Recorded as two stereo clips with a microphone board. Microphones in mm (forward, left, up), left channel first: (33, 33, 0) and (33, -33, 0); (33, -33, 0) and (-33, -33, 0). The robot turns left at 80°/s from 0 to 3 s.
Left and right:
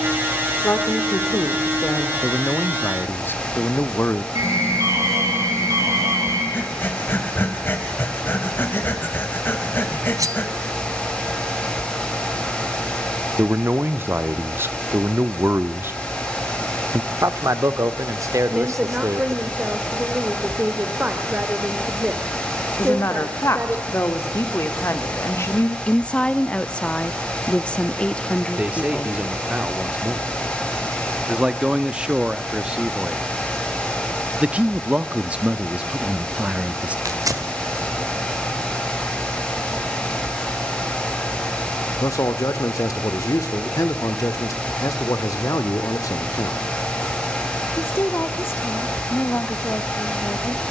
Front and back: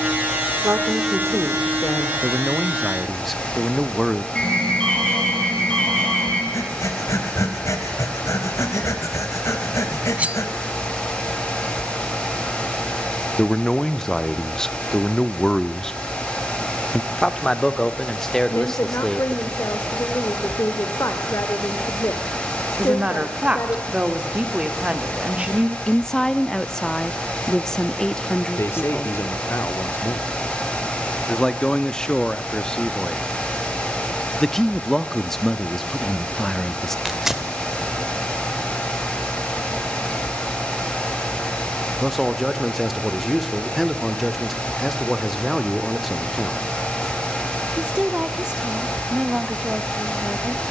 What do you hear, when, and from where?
0.6 s a woman speaking: 140° left, 1.8 m; by 2.1 s 20° left, 1.8 m
2.2 s a man speaking: 145° left, 0.7 m; by 4.2 s 85° left, 0.7 m
4.3 s an alarm: 70° right, 8 m
6.5 s breathing: 35° left, 2.5 m
10.2 s cutlery clinking: 110° right, 0.8 m
13.4 s a man speaking: 75° right, 0.7 m
17.1 s a man speaking: 80° right, 1.1 m
18.5 s a woman speaking: 30° right, 1.7 m
22.8 s a woman speaking: 115° left, 1.8 m
25.9 s a woman speaking: 55° left, 0.6 m
28.6 s a man speaking: 30° right, 1.8 m
31.3 s a man speaking: 55° right, 0.6 m
34.4 s a man speaking: 70° right, 0.7 m
37.0 s tearing paper: 95° right, 1.9 m
42.0 s a man speaking: 90° left, 1.3 m
47.8 s a woman speaking: 110° left, 1.3 m